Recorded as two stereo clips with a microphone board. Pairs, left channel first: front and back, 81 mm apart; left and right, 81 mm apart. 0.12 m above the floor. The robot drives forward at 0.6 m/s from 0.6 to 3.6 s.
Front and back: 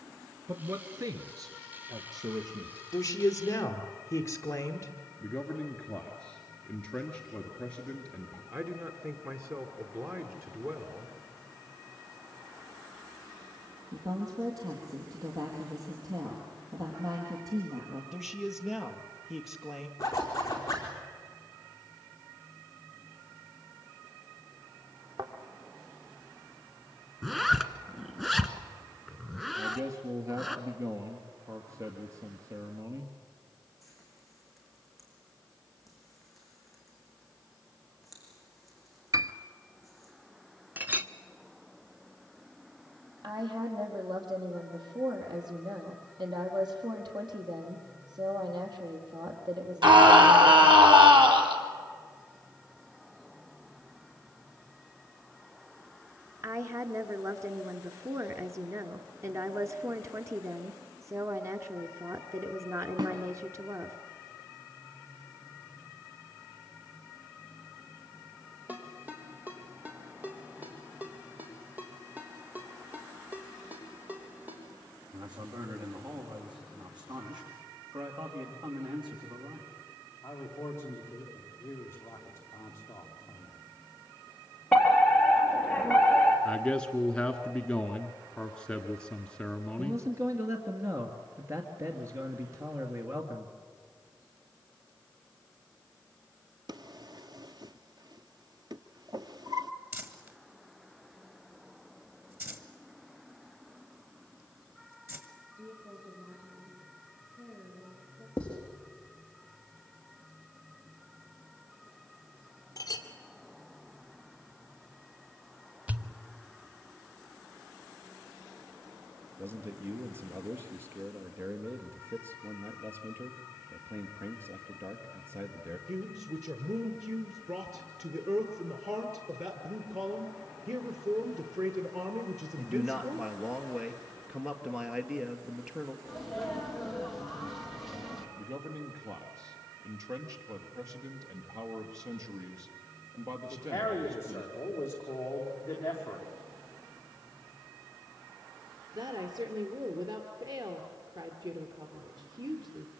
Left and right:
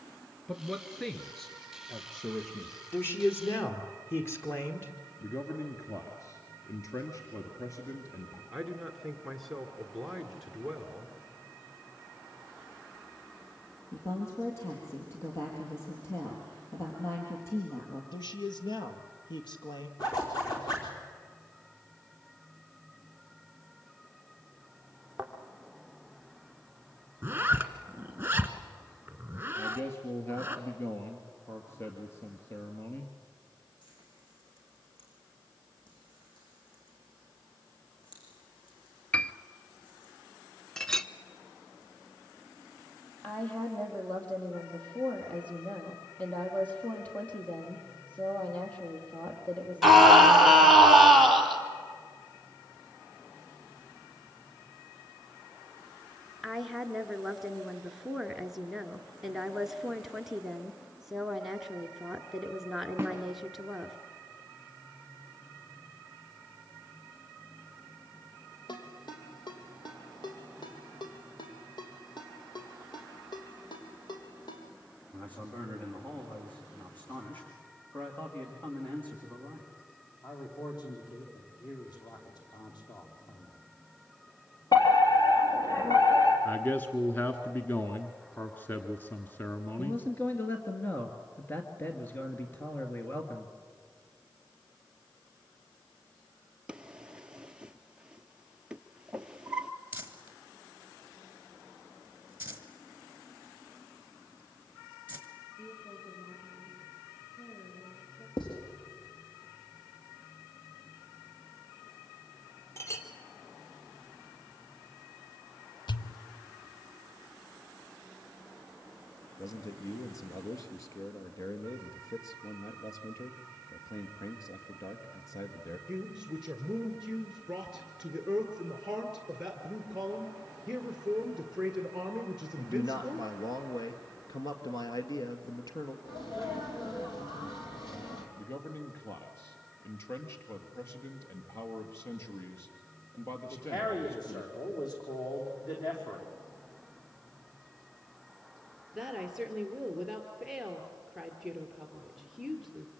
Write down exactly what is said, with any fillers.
But what things? Asked Silicius. There she is now, he exclaimed. The governing class, entrenched by the precedent and... I do not think myself obliged to dwell. He phones for a taxi to go back to his hotel. About nine fifteen that will. There she is now, he exclaimed. I guess we'll have to be going, Park said with some ceremony. I had never loved anyone before, as you know, and I was four and twenty then, so I naturally thought that it was... I had never loved anyone before, as you know, and I was four and twenty then, so I naturally thought that it was not in my nature to love. When I saw Bernard in the hall, I was not astonished, for I thought he had come in answer to the light. Our reports indicate that Erie's rockets bounced off. I guess we'll have to be going, Park said with some ceremony. He wasn't going to let them know that that bed was going to be tolerably welcome. Wasn't it you and some others who scared our dairymaid into fits one night last winter by playing pranks after dark outside the dairy? Cubes which are moved you, brought to the earth in the heart of that blue column, here reformed to freight an army which is invincible? Do not, by long way, come up to my idea of the maternal... The governing class, entrenched by the precedent and power of centuries, and by the standards... The circle was called the Nephirim. That I certainly will, without fail, cried Fyodor Pavlovich, hugely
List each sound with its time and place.
0.5 s a man speaking: 170° left, 1.3 m; by 2.8 s 175° left, 2.5 m
2.9 s a man speaking: 35° left, 2.5 m; by 4.9 s 45° left, 2 m
5.2 s a man speaking: 70° left, 1.8 m
8.5 s a man speaking: 175° right, 1.9 m
13.9 s a woman speaking: 145° left, 3.5 m
18.1 s a man speaking: 95° left, 2.5 m
20.0 s a zipper: 50° left, 4.5 m
25.2 s a thud: 170° right, 2.5 m
27.2 s a zipper: 100° right, 1.8 m
29.6 s a man speaking: 145° left, 1.9 m
33.8 s frying: 90° left, 7 m
39.1 s a piano: 160° left, 0.9 m
40.8 s a clink: 165° left, 0.7 m
43.2 s a woman speaking: 160° left, 4.5 m
49.8 s a scream: straight behind, 3.5 m
56.4 s a woman speaking: 175° right, 1.5 m
63.0 s a snare drum: 155° right, 4 m
68.7 s a ringtone: 110° left, 3 m
75.1 s a man speaking: 160° left, 7 m
80.2 s a man speaking: 60° left, 5.5 m
84.7 s a fire alarm: 75° left, 4 m
86.5 s a man speaking: 65° left, 1.2 m
89.8 s a man speaking: 145° left, 2.0 m
96.7 s a drawer: 165° right, 0.9 m
99.9 s crumpling: 140° right, 1.7 m
105.6 s a woman speaking: 125° left, 10 m
108.4 s writing: 75° left, 4.5 m
112.8 s a clink: 40° left, 2 m
115.9 s a pop: 110° left, 0.7 m
119.4 s a man speaking: 125° left, 2 m
125.9 s a man speaking: 165° right, 1.9 m
132.6 s a man speaking: 105° left, 1.9 m
136.1 s a sneeze: 90° left, 4.5 m
138.4 s a man speaking: 140° left, 3 m
143.5 s a man speaking: 55° left, 5 m
148.9 s a woman speaking: 170° right, 2.5 m